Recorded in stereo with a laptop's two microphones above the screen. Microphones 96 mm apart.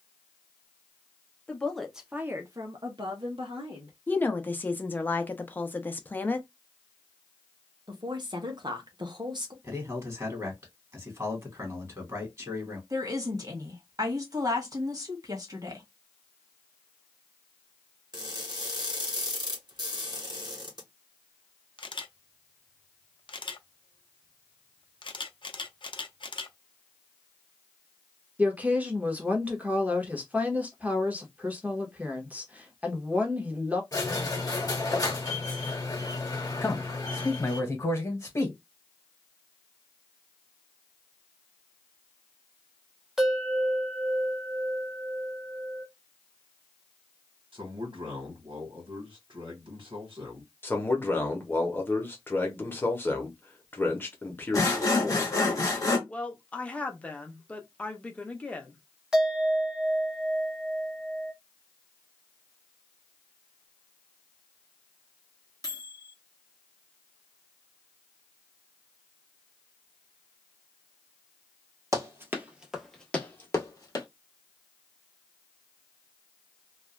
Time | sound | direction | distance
1.5 | a woman speaking | 15° left (ahead or behind) | 0.7 m
4.1 | a woman speaking | 20° left (ahead or behind) | 0.7 m
7.9 | a woman speaking | 50° right (ahead or behind) | 0.8 m
9.6 | a man speaking | 35° right (ahead or behind) | 1.4 m
12.9 | a woman speaking | 40° right (ahead or behind) | 1.5 m
18.1 | crushing | 50° right (ahead or behind) | 1.2 m
21.8 | a camera shutter | 55° left (ahead or behind) | 0.5 m
28.4 | a woman speaking | 15° right (ahead or behind) | 1.1 m
33.9 | a squeak | 40° left (ahead or behind) | 0.9 m
36.6 | a man speaking | 30° left (ahead or behind) | 1.2 m
43.2 | a bell | 5° right (ahead or behind) | 0.6 m
47.5 | a man speaking | 55° right (ahead or behind) | 1.4 m
50.6 | a man speaking | 25° left (ahead or behind) | 0.8 m
54.5 | sawing | 35° left (ahead or behind) | 1.1 m
56.1 | a woman speaking | 15° left (ahead or behind) | 0.6 m
59.1 | a bell | 5° right (ahead or behind) | 0.5 m
65.6 | a microwave | 40° left (ahead or behind) | 0.6 m
71.9 | running footsteps | 35° right (ahead or behind) | 1.1 m